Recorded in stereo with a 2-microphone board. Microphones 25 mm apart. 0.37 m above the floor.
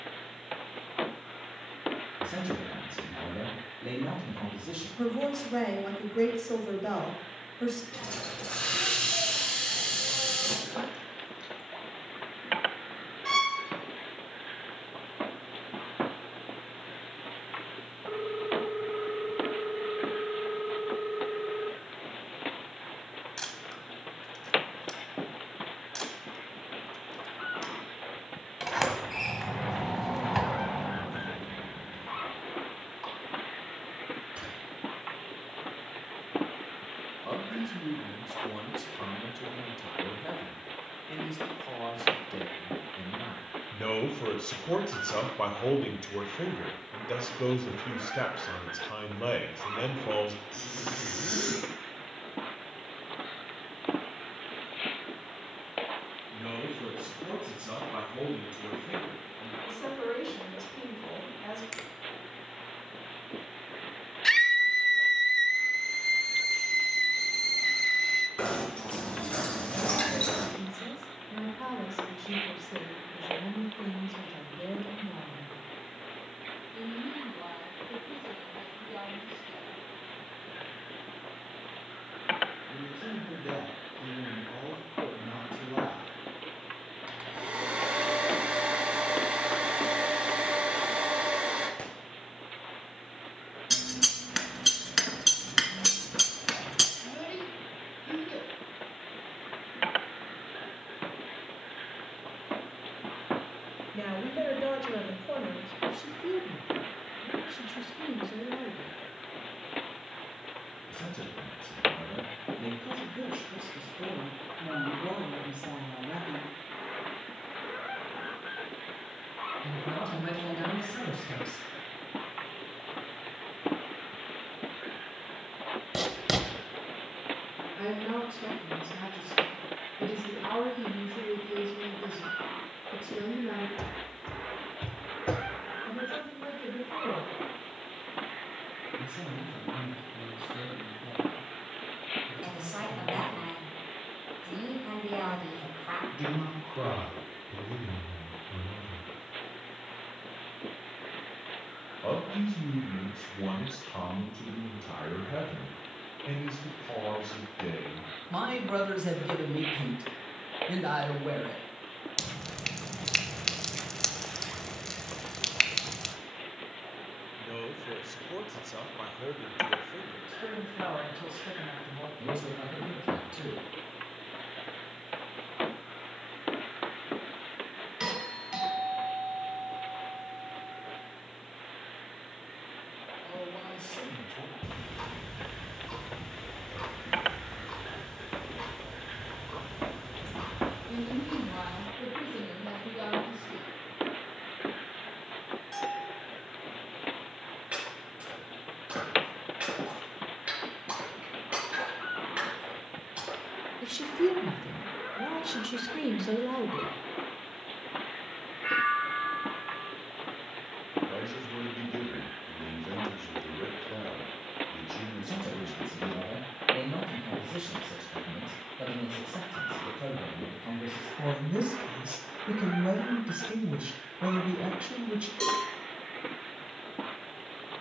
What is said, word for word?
Essential to dancing, however, lay not in composition. Her voice rang like a great silver bell. Her Of these movements one is common to the entire heaven, and is the cause of day and night. No, for it supports itself by holding to her finger. It thus goes a few steps on its hind legs, and then falls. No, for it supports itself by holding to her finger. The separation was painful, as my palace, O chief of state, is among the things which are dead and gone. In the meanwhile, the prisoner has begun to study. When the king heard that, he warned all the court not to laugh. Now, we better dodge around the corners. If she feared nothing, why should she scream so loudly? The center of dancing, however, lay Cousin Gersh Christopher Storm, more warned that he saw nothing. And if not, I might fall down the cellar steps. I am now expecting His Majesty. It is the hour he usually pays me a visit. Explain the matter. And there's nothing like it before. I saw nothing like when stood in heaven. At the sight of that man, dream and reality have cracked. Do not cry, believing him another. Of these movements one is common to the entire heaven, and is the cause of day. My brothers have given me paint, and I'll wear it. No, for it supports itself by holding to her fingers. Stirring flour until it's thick enough to hold. Yours look like a good cap, too. Our wise signature. In the meanwhile, the prisoner has begun to speak. If she feared nothing, why should she scream so loudly? Prizes were to be given, and the inventors of the Red Cloud, the achievements of which the committee lay not in composition of such documents, but in its acceptance of the program of the Congress's. For in this case, we can readily distinguish whether the action which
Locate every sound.
2.2 s a man speaking: 75° right (ahead or behind), 5 m
5.0 s a woman speaking: 20° left (ahead or behind), 2.0 m
7.9 s a hiss: 70° left (ahead or behind), 4 m
10.7 s a splash: 55° right (ahead or behind), 1.7 m
13.2 s a violin: 20° left (ahead or behind), 2 m
18.1 s a ringtone: 40° right (ahead or behind), 1.8 m
23.4 s a camera shutter: 20° left (ahead or behind), 1.2 m
28.6 s a sliding door: 10° right (ahead or behind), 1.6 m
34.4 s snoring: 85° right, 5.5 m
37.2 s a man speaking: 5° right (ahead or behind), 1.2 m
43.7 s a man speaking: 45° left (ahead or behind), 1.1 m
50.5 s a zipper: 60° left (ahead or behind), 3 m
56.3 s a man speaking: 75° right (ahead or behind), 4.5 m
59.6 s a woman speaking: 10° left (ahead or behind), 3 m
61.7 s a finger snap: 30° left (ahead or behind), 0.7 m
64.2 s a scream: 20° left (ahead or behind), 0.8 m
68.4 s knocking: 70° left (ahead or behind), 2.5 m
70.6 s a woman speaking: centre (ahead or behind), 1.5 m
76.7 s a woman speaking: 65° right (ahead or behind), 3.5 m
82.7 s a man speaking: 80° right, 5.5 m
87.1 s a hair dryer: 85° right, 1.0 m
91.8 s a gunshot: 80° left, 1.0 m
93.7 s scissors: 10° right (ahead or behind), 1.0 m
97.0 s a child speaking: 65° left (ahead or behind), 2 m
103.9 s a woman speaking: 10° left (ahead or behind), 1.3 m
105.8 s a woman speaking: 20° right (ahead or behind), 0.8 m
110.9 s a man speaking: 55° left (ahead or behind), 4 m
112.8 s a woman speaking: 70° right (ahead or behind), 4 m
119.6 s a man speaking: 50° left (ahead or behind), 4.5 m
125.9 s writing: 15° right (ahead or behind), 0.9 m
127.8 s a woman speaking: 75° right (ahead or behind), 5 m
133.8 s running footsteps: 15° left (ahead or behind), 0.9 m; by 135.6 s 70° left (ahead or behind), 1.1 m
135.8 s a woman speaking: 75° left (ahead or behind), 4 m
138.9 s a man speaking: 70° right (ahead or behind), 5 m
142.4 s a woman speaking: 45° right (ahead or behind), 1.9 m
146.1 s a man speaking: 80° right, 6 m
152.0 s a man speaking: 45° left (ahead or behind), 1.4 m
158.3 s a man speaking: 60° right (ahead or behind), 1.7 m
162.2 s dripping: 20° left (ahead or behind), 0.6 m
167.4 s a man speaking: 10° left (ahead or behind), 0.9 m
170.3 s a man speaking: 60° right (ahead or behind), 2.5 m
172.2 s a man speaking: 60° right (ahead or behind), 2.5 m
178.0 s a doorbell: 35° right (ahead or behind), 3 m
183.2 s a man speaking: 50° left (ahead or behind), 2 m
184.6 s ticking: 30° left (ahead or behind), 1.5 m
190.9 s a woman speaking: 75° right (ahead or behind), 4 m
195.7 s a bell: 15° left (ahead or behind), 2.5 m
197.7 s chopping: 75° right (ahead or behind), 5 m
203.8 s a woman speaking: 15° right (ahead or behind), 0.9 m
208.6 s a bell: 70° left (ahead or behind), 3 m
211.1 s a man speaking: 5° right (ahead or behind), 1.6 m
215.2 s a man speaking: 45° right (ahead or behind), 1.9 m
221.2 s a woman speaking: 65° right (ahead or behind), 1.8 m
225.4 s a cowbell: 40° left (ahead or behind), 3.5 m